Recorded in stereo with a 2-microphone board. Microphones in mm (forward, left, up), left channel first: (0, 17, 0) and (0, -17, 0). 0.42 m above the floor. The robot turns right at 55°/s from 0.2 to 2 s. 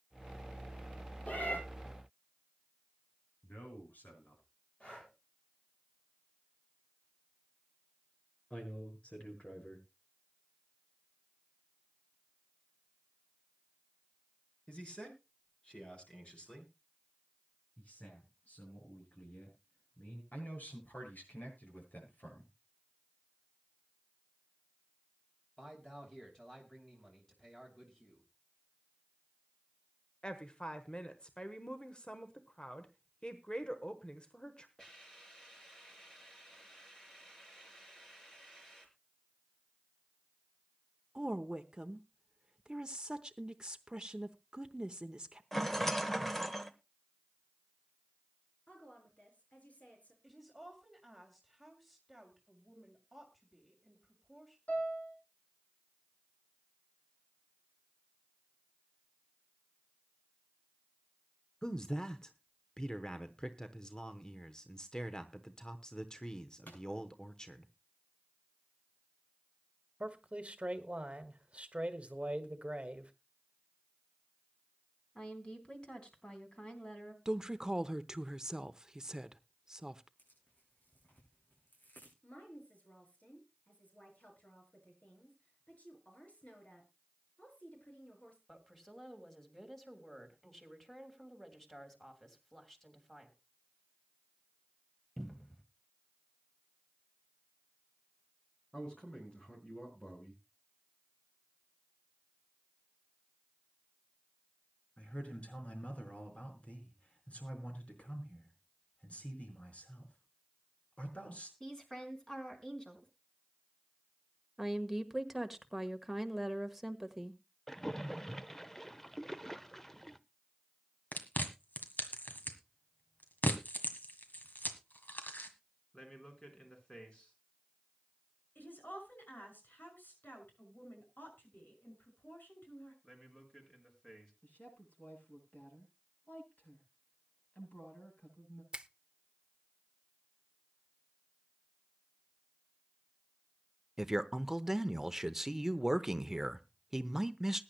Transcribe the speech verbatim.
Go, seven up. I know, said Hoopdriver. Is he sick? She asked anxiously. He said, somewhat weakly, yeah. Me? I know some parties connected with that firm. Bide thou here till I bring thee money to pay our good Hugh. Every five minutes, by removing some of the crowd, gave greater openings for her. Tr- Poor Wickham. There is such an expression of goodness in his character. I'll go on with this, as you say it's... A- it is often asked how stout a woman ought to be in proportion... Who's that? Peter Rabbit pricked up his long ears and stared up at the tops of the trees of the old orchard. Perfectly straight line, straight as the way to the grave. I am deeply touched by your kind letter of... Don't recall her to herself, he said, soft. Mind Missus Ralston, as his wife helped her off with her things, but you are snowed up. I'll see to putting your horse... But Priscilla was as good as her word, and she returned from the registrar's office flushed and defiant. I was coming to hunt you up, Bowie. I heard him tell my mother all about thee, and so I wanted to come here and see thee myself. Art thou... These friends are our angels. I am deeply touched by your kind letter of sympathy. Let me look it in the face. It is often asked how stout a woman ought to be in proportion to her... Let me look it in the face. The shepherd's wife looked at her, liked her, and brought her a cup of milk. If your Uncle Daniel should see you working here, he might miss...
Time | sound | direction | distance
1.3 | a cat meowing | 45° left (ahead or behind) | 8.5 m
3.4 | a man speaking | 65° left (ahead or behind) | 6 m
4.8 | breathing | 40° left (ahead or behind) | 8.5 m
8.5 | a man speaking | 40° left (ahead or behind) | 6 m
14.7 | a man speaking | 30° left (ahead or behind) | 6 m
17.8 | a man speaking | 55° left (ahead or behind) | 6.5 m
20.3 | a man speaking | 65° left (ahead or behind) | 7 m
25.6 | a man speaking | 10° left (ahead or behind) | 3 m
30.2 | a woman speaking | 30° left (ahead or behind) | 1.2 m
34.8 | a hiss | 15° left (ahead or behind) | 5.5 m
41.1 | a woman speaking | 25° right (ahead or behind) | 0.8 m
45.5 | a rattle | 5° left (ahead or behind) | 1.1 m
48.7 | a woman speaking | 55° left (ahead or behind) | 6 m
50.2 | a woman speaking | 5° right (ahead or behind) | 2.5 m
54.7 | a piano | 55° left (ahead or behind) | 9 m
61.6 | a man speaking | 25° left (ahead or behind) | 0.9 m
66.7 | a pop | 75° left (ahead or behind) | 7 m
70.0 | a man speaking | 40° right (ahead or behind) | 1.5 m
75.2 | a woman speaking | 25° left (ahead or behind) | 4 m
77.2 | a woman speaking | 20° right (ahead or behind) | 0.8 m
80.2 | tearing paper | 70° left (ahead or behind) | 7 m
82.2 | a woman speaking | 50° left (ahead or behind) | 6 m
88.5 | a woman speaking | 5° left (ahead or behind) | 3 m
95.2 | a cupboard door | 10° left (ahead or behind) | 1.6 m
98.7 | a man speaking | 30° left (ahead or behind) | 5 m
105.0 | a man speaking | 40° left (ahead or behind) | 5 m
111.6 | a woman speaking | 15° left (ahead or behind) | 4 m
114.6 | a woman speaking | 5° right (ahead or behind) | 1.4 m
117.7 | a splash | 15° left (ahead or behind) | 0.6 m
121.1 | chewing | 70° left (ahead or behind) | 1.8 m
125.9 | a man speaking | 35° left (ahead or behind) | 4.5 m
128.6 | a woman speaking | 80° left | 6 m
133.0 | a man speaking | 20° left (ahead or behind) | 6 m
134.4 | a woman speaking | 55° left (ahead or behind) | 9.5 m
138.7 | a finger snap | 30° right (ahead or behind) | 0.7 m
144.0 | a man speaking | 10° right (ahead or behind) | 0.8 m